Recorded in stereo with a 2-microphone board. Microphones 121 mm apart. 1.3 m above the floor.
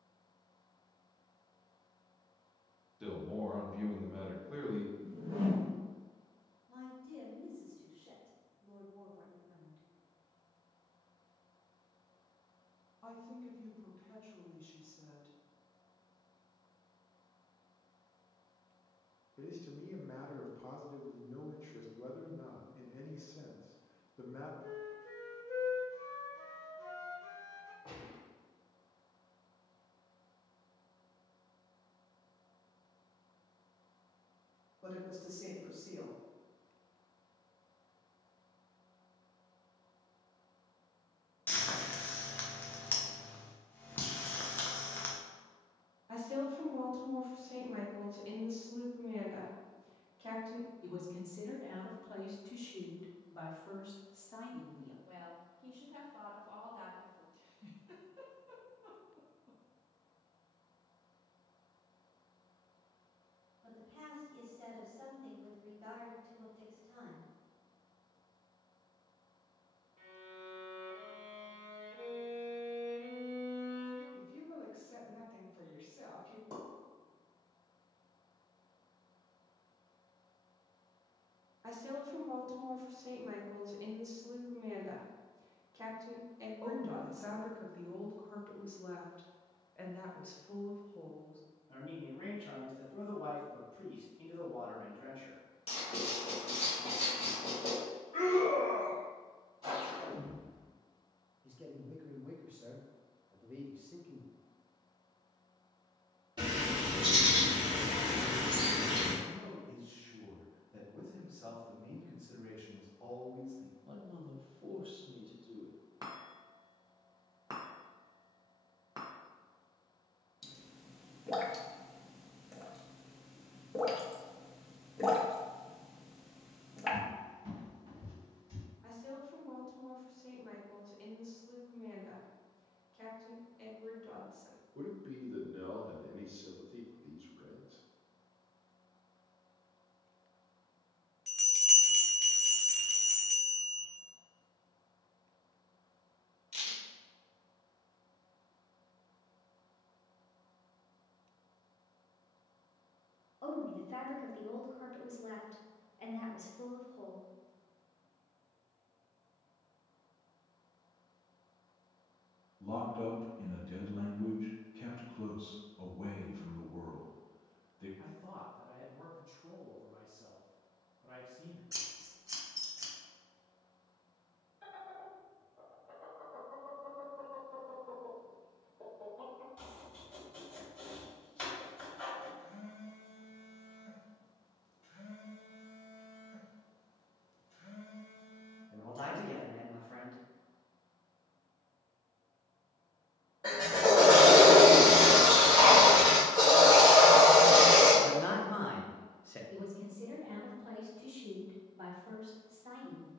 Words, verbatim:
Still more on viewing the matter clearly. My dear Missus Touchette, Lord Warburton frowned. I think of you perpetually, she said. It is to me a matter of positively no interest whether or not, in any sense, the mat... But it was to Saint Percival. I sailed from Baltimore for Saint Michael's in the sloop Amanda. Captain... It was considered out of place to shoot by first sighting Neil. Well, he should have thought of all that before. But the past is said of something with regard to a fixed time. If you will accept nothing for yourself, you... I sailed from Baltimore for Saint Michael's in the sloop Amanda. Captain Edward Oh, Dawson. The fabric of the old carpet was left, and that was full of holes. Armenian rain charm is to throw the wife of a priest into the water and drench her. He's getting wicker and wicker, sir. I believe he's sinking. Neil is sure that with himself the main consideration was always the... My mother forced me to do it. I sailed from Baltimore for Saint Michael's in the sloop Amanda. Captain Edward Dodson. Would it be that Nell had any sympathy for these Reds? Only the fabric of the old carpet was left, and that was full of holes. Locked up in a dead language, kept close, away from the world. They I thought that I had more control over myself, but I have seen her. Then we'll die together, Ned, my friend. But not mine. It was considered out of place to shoot by first sighting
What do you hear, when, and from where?
3.0 s a man speaking: 10° right (ahead or behind), 0.9 m
5.0 s a whoosh: 50° right (ahead or behind), 1.0 m
6.7 s a woman speaking: 20° right (ahead or behind), 1.3 m
13.0 s a woman speaking: 15° left (ahead or behind), 0.8 m
19.4 s a man speaking: 20° left (ahead or behind), 0.6 m
24.6 s a flute: 25° left (ahead or behind), 0.5 m
27.9 s a gunshot: 40° left (ahead or behind), 1.0 m
34.8 s a woman speaking: 25° left (ahead or behind), 1.2 m
41.5 s frying: 15° left (ahead or behind), 0.5 m
46.1 s a woman speaking: 50° right (ahead or behind), 1.2 m
50.8 s a woman speaking: 30° left (ahead or behind), 0.7 m
55.0 s a woman speaking: 70° right (ahead or behind), 0.7 m
57.3 s a giggle: 35° right (ahead or behind), 1.6 m
63.6 s a woman speaking: 25° right (ahead or behind), 1.3 m
70.0 s a violin: 70° right (ahead or behind), 0.6 m
74.2 s a woman speaking: 45° left (ahead or behind), 1.0 m
76.5 s a pop: 30° right (ahead or behind), 1.6 m
81.6 s a woman speaking: 30° right (ahead or behind), 0.7 m
86.6 s a woman speaking: 10° left (ahead or behind), 0.7 m
91.7 s a man speaking: 40° left (ahead or behind), 1.4 m
95.7 s writing: 55° left (ahead or behind), 1.0 m
98.1 s a scream: 75° left (ahead or behind), 0.8 m
99.6 s a whoosh: 50° right (ahead or behind), 1.3 m
101.4 s a man speaking: 15° right (ahead or behind), 0.8 m
106.4 s a bird: 40° right (ahead or behind), 1.1 m
109.2 s a man speaking: 20° left (ahead or behind), 1.2 m
113.9 s a man speaking: 45° right (ahead or behind), 0.7 m
116.0 s a chime: 30° right (ahead or behind), 0.6 m
120.4 s a pop: centre (ahead or behind), 0.5 m
126.9 s a cupboard door: 50° right (ahead or behind), 1.3 m
128.8 s a woman speaking: 5° left (ahead or behind), 1.1 m
134.8 s a man speaking: 55° right (ahead or behind), 0.8 m
141.3 s a bell: centre (ahead or behind), 0.7 m
146.5 s a crack: 65° right (ahead or behind), 1.0 m
153.4 s a woman speaking: 70° left (ahead or behind), 0.7 m
162.6 s a man speaking: 35° left (ahead or behind), 1.4 m
168.0 s a man speaking: 35° right (ahead or behind), 1.6 m
171.7 s scissors: 30° right (ahead or behind), 0.6 m
174.6 s laughter: 10° right (ahead or behind), 0.8 m
179.6 s chopping: 10° left (ahead or behind), 1.4 m
182.4 s a phone buzzing: 70° left (ahead or behind), 0.6 m
188.7 s a man speaking: 40° left (ahead or behind), 1.5 m
193.4 s a drill: 35° right (ahead or behind), 1.3 m
198.0 s a man speaking: 20° left (ahead or behind), 0.6 m
199.5 s a woman speaking: 50° right (ahead or behind), 1.0 m